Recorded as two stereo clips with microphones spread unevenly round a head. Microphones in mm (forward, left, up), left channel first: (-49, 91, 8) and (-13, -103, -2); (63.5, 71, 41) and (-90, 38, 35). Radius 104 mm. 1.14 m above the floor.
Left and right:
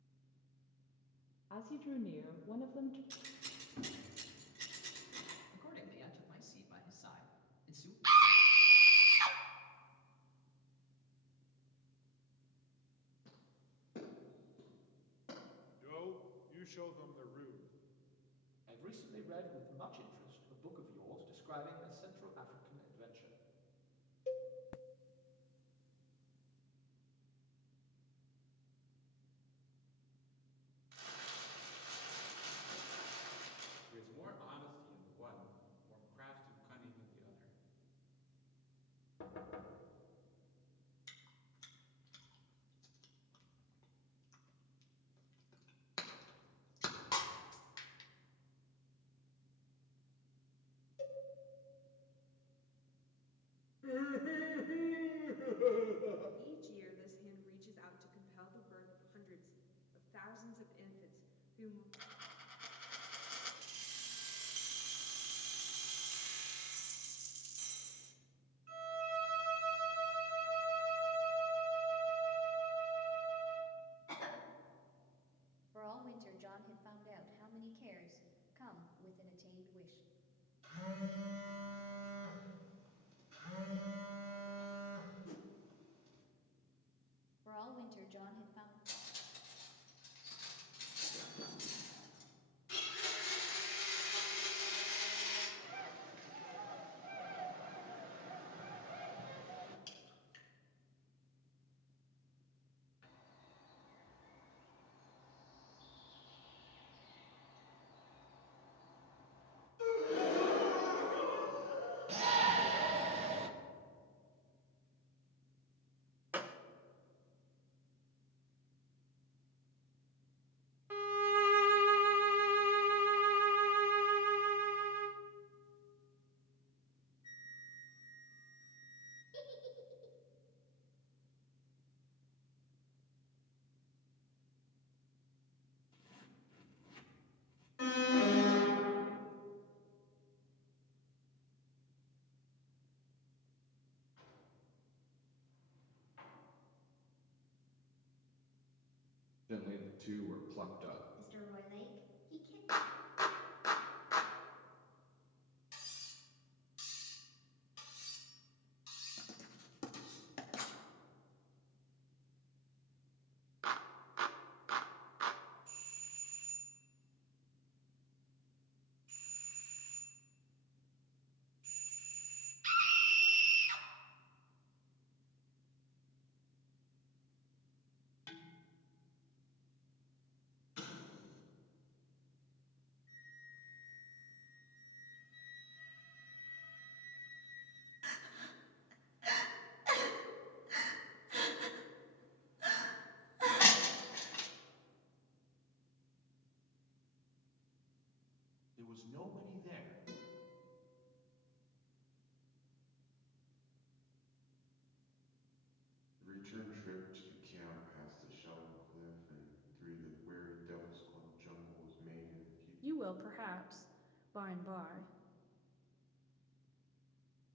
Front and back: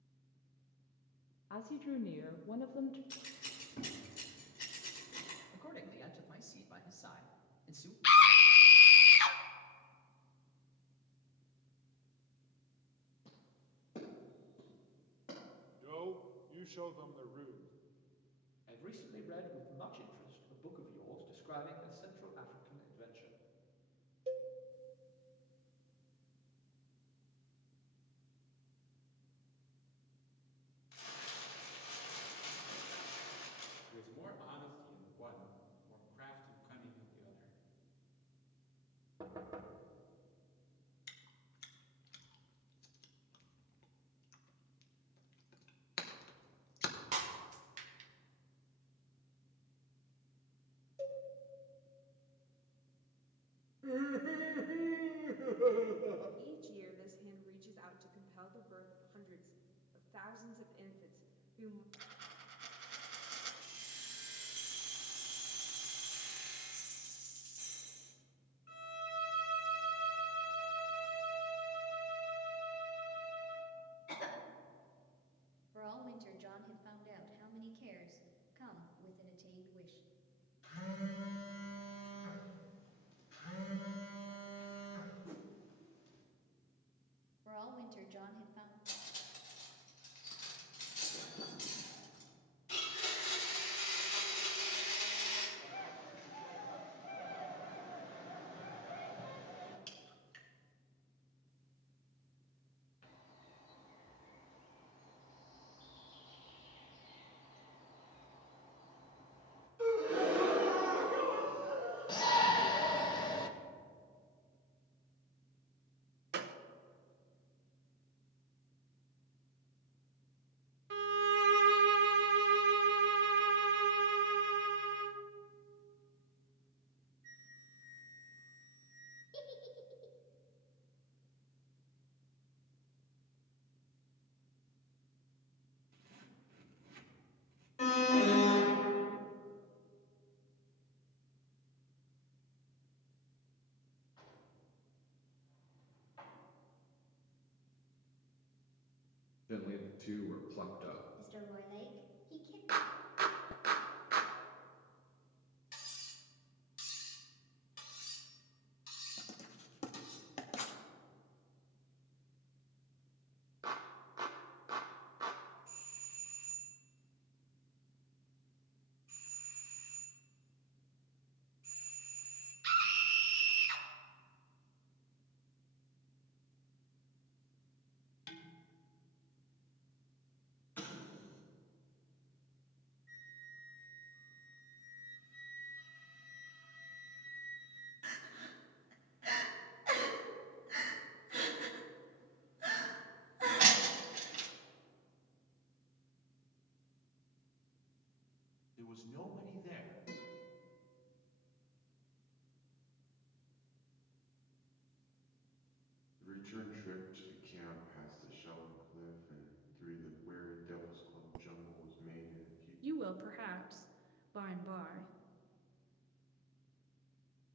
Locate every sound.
1.5 s a woman speaking: 35° left, 0.5 m
3.1 s scissors: 30° right, 4 m
5.5 s a man speaking: 85° left, 2 m
8.0 s a scream: 5° right, 0.6 m
13.2 s footsteps: 60° left, 5 m; by 15.4 s 40° left, 6 m
15.8 s a man speaking: 135° left, 0.9 m
18.7 s a man speaking: 25° right, 2.5 m
24.3 s a cowbell: 145° left, 1.1 m
30.9 s crumpling: 30° right, 4 m
33.9 s a man speaking: 10° left, 4 m
39.2 s knocking: 125° left, 1.5 m
41.1 s chewing: 25° left, 1.0 m
47.1 s breaking glass: 165° left, 1.1 m
51.0 s a cowbell: 125° left, 2 m
53.8 s laughter: 125° left, 1.8 m
56.4 s a woman speaking: 135° left, 1.7 m
61.9 s a dropped coin: 165° right, 2.5 m
63.6 s keys jangling: 85° right, 1.2 m
68.7 s a violin: 30° right, 2 m
74.1 s a cough: 25° left, 3.5 m
75.7 s a woman speaking: 155° right, 1.3 m
80.6 s a phone buzzing: 15° right, 3.5 m
85.2 s a whoosh: 115° left, 2 m
87.5 s a woman speaking: 160° left, 1.8 m
88.8 s cutlery clinking: 50° left, 2.5 m
92.7 s a blender: 55° left, 3 m
95.6 s a bird: 35° right, 1.1 m
99.9 s a crack: 95° left, 3 m
103.0 s a bird: 55° left, 2.0 m
109.8 s a gasp: 115° left, 3 m
112.1 s a shout: 40° right, 0.9 m
116.3 s a gunshot: 160° right, 0.7 m
120.9 s a violin: 160° right, 0.8 m
127.2 s a flute: 160° left, 2.5 m
129.3 s a giggle: 75° left, 1.5 m
135.9 s a zipper: 170° left, 1.7 m
137.8 s an alarm: 60° left, 1.0 m
144.2 s a drawer: 75° left, 4.5 m
149.5 s a man speaking: 25° right, 0.9 m
151.2 s a woman speaking: 75° left, 4 m
152.7 s a clap: 175° left, 1.0 m
155.7 s cutlery clinking: 40° left, 3.5 m
159.2 s writing: 55° left, 0.9 m
163.6 s a clap: 95° right, 0.5 m
165.7 s a doorbell: 95° right, 1.2 m
172.6 s a scream: 130° right, 1.4 m
178.3 s dishes clattering: 20° left, 1.1 m
180.8 s an explosion: 90° left, 3.5 m
183.1 s a flute: 100° left, 4.5 m
188.0 s crying: 125° right, 1.3 m
193.6 s breaking glass: 170° left, 1.4 m
198.8 s a man speaking: 10° right, 2.5 m
200.1 s a guitar: 30° right, 4 m
206.2 s a man speaking: 30° right, 3 m
212.8 s a woman speaking: 155° right, 0.5 m